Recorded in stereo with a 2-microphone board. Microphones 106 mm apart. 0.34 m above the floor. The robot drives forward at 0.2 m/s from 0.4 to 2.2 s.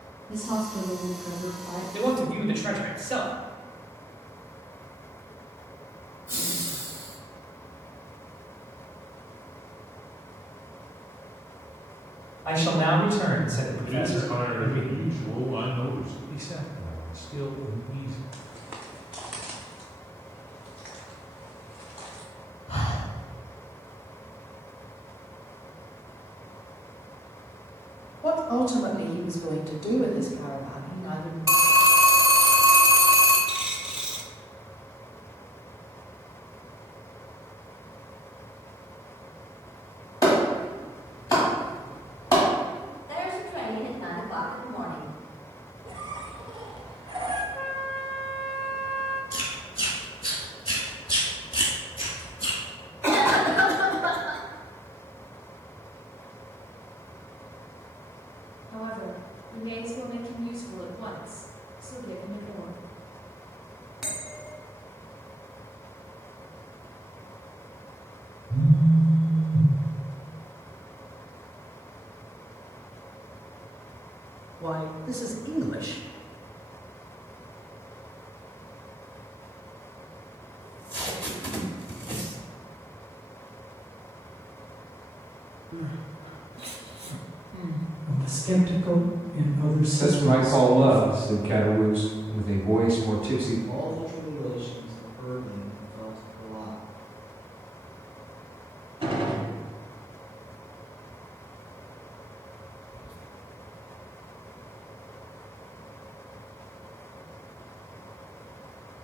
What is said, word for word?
This hospital will preserve life. They want to view the treasure itself. I shall now return, said the professor. That's higher than usual, I noticed. Except now, still easy. What ultimately he was going to do with his caravan, he neither knew. We may as well make him useful at once, so give him a go. Why, this is English. Of the skeptical and other systems. That's what I call love, said Cattarooz, with a voice more tipsy. All the tribulations of Irving felt a lot.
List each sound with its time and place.
0.3 s a woman speaking: centre (ahead or behind), 1.7 m
1.9 s a man speaking: centre (ahead or behind), 1.6 m
6.3 s laughter: 25° right (ahead or behind), 1.2 m
12.4 s a man speaking: 25° left (ahead or behind), 1.3 m
13.8 s a man speaking: 25° right (ahead or behind), 1.2 m
16.3 s a man speaking: 20° left (ahead or behind), 0.8 m
18.3 s footsteps: 30° right (ahead or behind), 1.1 m; by 22.3 s 25° left (ahead or behind), 3 m
22.7 s breathing: 70° left (ahead or behind), 0.5 m
28.2 s a woman speaking: 30° left (ahead or behind), 1.3 m
31.5 s a phone ringing: 30° right (ahead or behind), 0.9 m
33.5 s a dropped coin: 5° right (ahead or behind), 0.6 m
40.2 s a clap: 30° left (ahead or behind), 1.6 m
43.1 s a woman speaking: 25° left (ahead or behind), 1.8 m
45.9 s a squeak: 50° right (ahead or behind), 0.8 m
47.5 s a flute: 20° left (ahead or behind), 1.0 m
49.3 s chewing: 55° left (ahead or behind), 1.7 m
53.0 s a cough: 20° right (ahead or behind), 0.8 m
58.7 s a woman speaking: 50° left (ahead or behind), 1.6 m
64.0 s a bell: 5° right (ahead or behind), 1.1 m
68.5 s a phone buzzing: 25° left (ahead or behind), 1.8 m
74.6 s a man speaking: 25° right (ahead or behind), 0.9 m
80.6 s tape being pulled: 20° left (ahead or behind), 1.1 m
85.7 s crying: 75° right (ahead or behind), 0.6 m
88.1 s a man speaking: 25° right (ahead or behind), 1.1 m
90.0 s a man speaking: 20° right (ahead or behind), 2 m
93.7 s a man speaking: 15° right (ahead or behind), 1.8 m
99.0 s a gunshot: 55° right (ahead or behind), 1.2 m
102.9 s whispering: 15° right (ahead or behind), 1.0 m